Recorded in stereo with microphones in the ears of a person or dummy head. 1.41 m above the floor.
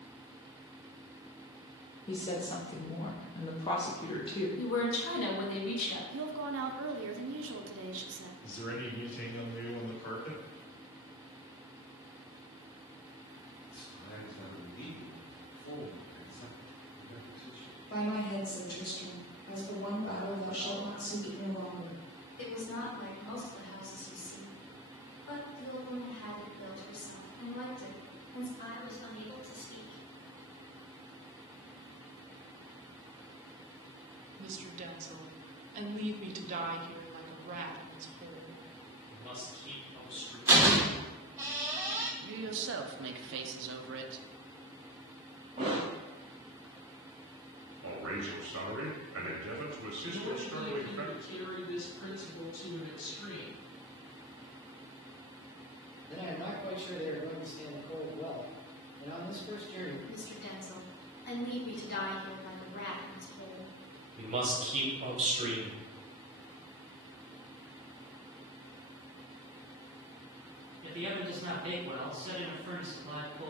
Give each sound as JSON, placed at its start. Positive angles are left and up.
{"t": 2.1, "sound": "a woman speaking", "side_deg": 25, "distance_m": 0.9}
{"t": 4.6, "sound": "a woman speaking", "side_deg": 75, "distance_m": 1.2}
{"t": 6.1, "sound": "a woman speaking", "side_deg": -75, "distance_m": 0.6}
{"t": 8.4, "sound": "a man speaking", "side_deg": 65, "distance_m": 1.5}
{"t": 13.7, "sound": "a man speaking", "side_deg": 50, "distance_m": 1.7}
{"t": 17.9, "sound": "a woman speaking", "side_deg": 50, "distance_m": 2.0}
{"t": 22.4, "sound": "a woman speaking", "side_deg": 75, "distance_m": 1.7}
{"t": 28.6, "sound": "a woman speaking", "side_deg": 45, "distance_m": 1.5}
{"t": 34.4, "sound": "a woman speaking", "side_deg": -40, "distance_m": 0.7}
{"t": 39.1, "sound": "a man speaking", "side_deg": 50, "distance_m": 2.5}
{"t": 40.5, "sound": "a door slam", "side_deg": -15, "distance_m": 0.7}
{"t": 42.2, "sound": "a woman speaking", "side_deg": -70, "distance_m": 0.5}
{"t": 45.6, "sound": "a thud", "side_deg": -25, "distance_m": 1.1}
{"t": 47.8, "sound": "a man speaking", "side_deg": -70, "distance_m": 0.8}
{"t": 50.0, "sound": "a woman speaking", "side_deg": 75, "distance_m": 1.7}
{"t": 56.1, "sound": "a man speaking", "side_deg": 40, "distance_m": 2.0}
{"t": 60.1, "sound": "a woman speaking", "side_deg": 55, "distance_m": 1.1}
{"t": 64.2, "sound": "a man speaking", "side_deg": -40, "distance_m": 0.9}
{"t": 70.8, "sound": "a man speaking", "side_deg": -25, "distance_m": 1.3}